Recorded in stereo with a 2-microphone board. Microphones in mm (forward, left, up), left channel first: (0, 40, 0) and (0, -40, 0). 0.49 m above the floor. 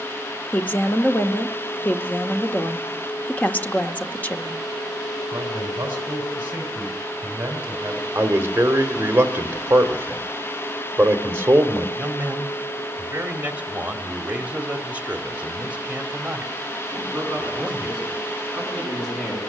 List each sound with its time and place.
0.5 s a woman speaking: 20° left (ahead or behind), 1.0 m
5.3 s a man speaking: 25° right (ahead or behind), 3 m
8.2 s a man speaking: 30° right (ahead or behind), 1.4 m
12.0 s a man speaking: 20° right (ahead or behind), 1.8 m
16.9 s a man speaking: 10° left (ahead or behind), 5.5 m